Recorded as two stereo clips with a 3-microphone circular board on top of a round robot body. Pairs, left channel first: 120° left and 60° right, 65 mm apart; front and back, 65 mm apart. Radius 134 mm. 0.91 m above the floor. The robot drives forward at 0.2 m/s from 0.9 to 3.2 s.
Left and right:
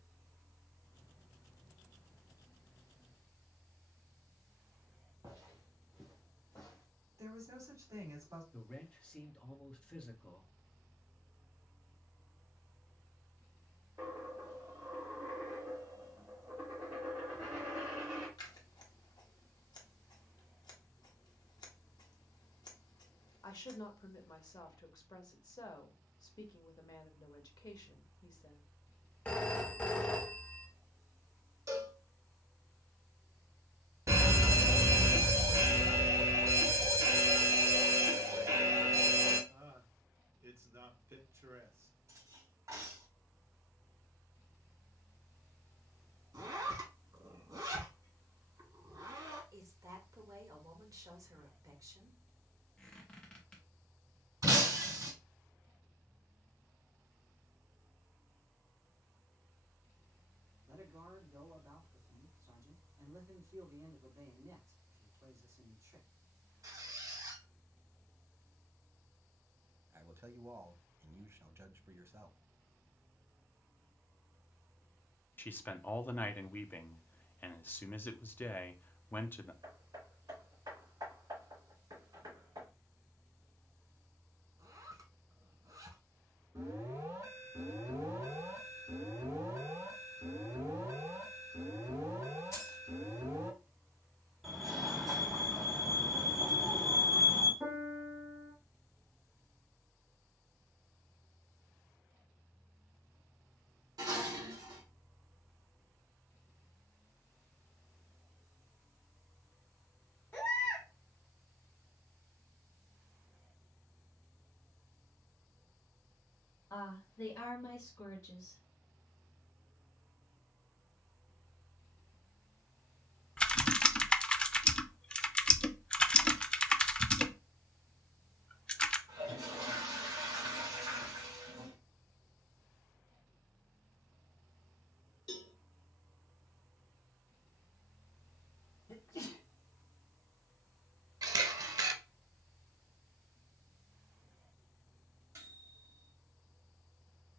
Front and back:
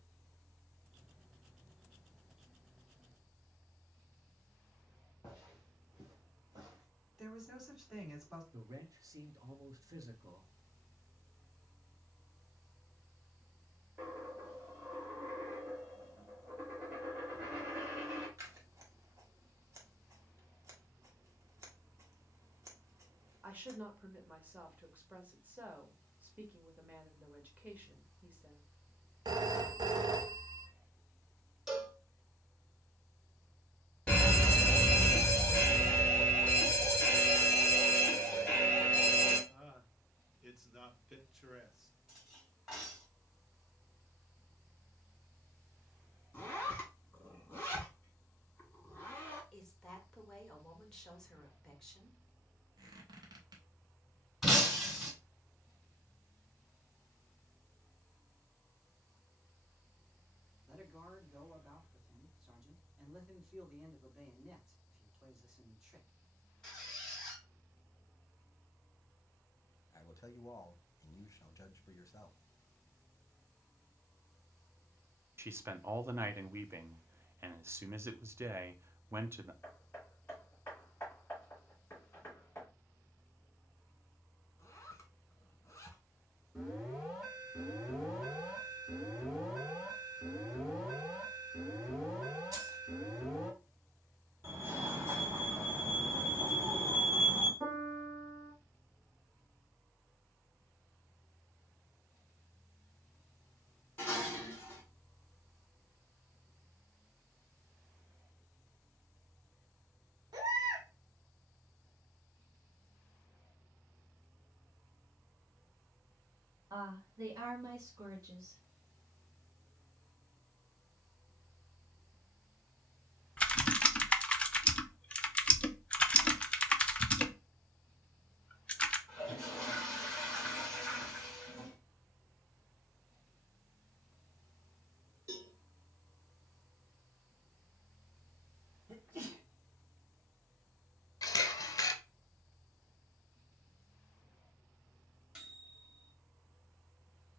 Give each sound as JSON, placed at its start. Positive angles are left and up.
{"t": 5.2, "sound": "footsteps", "azimuth_deg": -50, "distance_m": 1.1}
{"t": 7.2, "sound": "a woman speaking", "azimuth_deg": -95, "distance_m": 2.5}
{"t": 8.5, "sound": "a man speaking", "azimuth_deg": -170, "distance_m": 1.1}
{"t": 14.0, "sound": "a dropped coin", "azimuth_deg": -115, "distance_m": 0.7}
{"t": 18.4, "sound": "scissors", "azimuth_deg": 130, "distance_m": 0.9}
{"t": 23.4, "sound": "a woman speaking", "azimuth_deg": 115, "distance_m": 1.2}
{"t": 29.2, "sound": "a phone ringing", "azimuth_deg": -170, "distance_m": 0.7}
{"t": 31.7, "sound": "a cowbell", "azimuth_deg": -100, "distance_m": 1.4}
{"t": 34.1, "sound": "a fire alarm", "azimuth_deg": -70, "distance_m": 2.5}
{"t": 39.5, "sound": "a man speaking", "azimuth_deg": -100, "distance_m": 1.2}
{"t": 42.1, "sound": "cutlery clinking", "azimuth_deg": -95, "distance_m": 2.5}
{"t": 46.3, "sound": "a zipper", "azimuth_deg": -65, "distance_m": 2.0}
{"t": 49.5, "sound": "a woman speaking", "azimuth_deg": -80, "distance_m": 1.6}
{"t": 52.8, "sound": "a squeak", "azimuth_deg": -165, "distance_m": 0.7}
{"t": 54.4, "sound": "breaking glass", "azimuth_deg": -95, "distance_m": 3.0}
{"t": 60.7, "sound": "a man speaking", "azimuth_deg": -100, "distance_m": 1.7}
{"t": 66.6, "sound": "a squeak", "azimuth_deg": -85, "distance_m": 2.0}
{"t": 69.9, "sound": "a man speaking", "azimuth_deg": -20, "distance_m": 0.7}
{"t": 75.4, "sound": "a man speaking", "azimuth_deg": 160, "distance_m": 0.6}
{"t": 79.6, "sound": "hammering", "azimuth_deg": -60, "distance_m": 1.9}
{"t": 84.6, "sound": "a zipper", "azimuth_deg": -45, "distance_m": 1.3}
{"t": 86.5, "sound": "an alarm", "azimuth_deg": -95, "distance_m": 3.0}
{"t": 92.5, "sound": "keys jangling", "azimuth_deg": 155, "distance_m": 1.8}
{"t": 94.4, "sound": "a fire alarm", "azimuth_deg": -150, "distance_m": 2.0}
{"t": 97.6, "sound": "a piano", "azimuth_deg": -130, "distance_m": 1.1}
{"t": 104.0, "sound": "dishes clattering", "azimuth_deg": -60, "distance_m": 2.0}
{"t": 110.3, "sound": "a baby crying", "azimuth_deg": 180, "distance_m": 1.1}
{"t": 116.7, "sound": "a woman speaking", "azimuth_deg": 155, "distance_m": 1.1}
{"t": 123.4, "sound": "typing on a keyboard", "azimuth_deg": 55, "distance_m": 0.5}
{"t": 129.1, "sound": "a toilet flushing", "azimuth_deg": -80, "distance_m": 1.7}
{"t": 135.3, "sound": "a cowbell", "azimuth_deg": 130, "distance_m": 0.6}
{"t": 138.9, "sound": "a sneeze", "azimuth_deg": 135, "distance_m": 1.2}
{"t": 141.2, "sound": "a camera shutter", "azimuth_deg": -35, "distance_m": 0.5}
{"t": 145.3, "sound": "a microwave", "azimuth_deg": -100, "distance_m": 2.0}